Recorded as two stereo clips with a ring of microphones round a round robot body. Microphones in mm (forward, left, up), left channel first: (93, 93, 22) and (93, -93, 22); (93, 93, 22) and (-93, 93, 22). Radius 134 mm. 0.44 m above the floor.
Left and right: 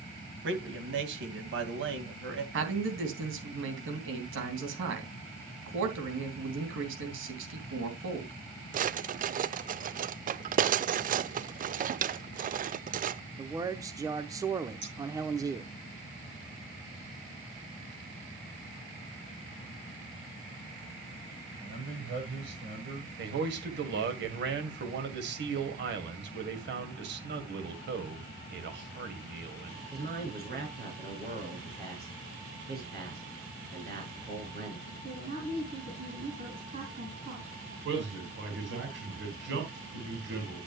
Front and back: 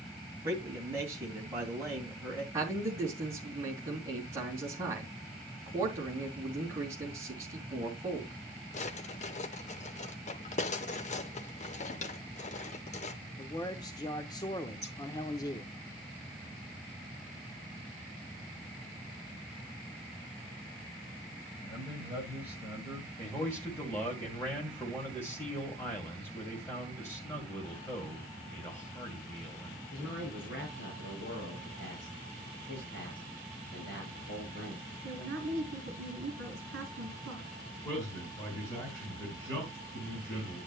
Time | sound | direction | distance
0.4 | a man speaking | 100° right | 2.5 m
2.5 | a man speaking | 100° right | 3 m
8.7 | a drawer | 50° right | 0.5 m
13.4 | a man speaking | 40° right | 0.8 m
14.8 | scissors | 80° right | 9.5 m
21.6 | a man speaking | 80° right | 10 m
23.2 | a man speaking | 80° right | 2.5 m
29.9 | a man speaking | 55° right | 6 m
35.0 | a woman speaking | 145° right | 2.5 m
37.9 | a man speaking | 80° right | 4 m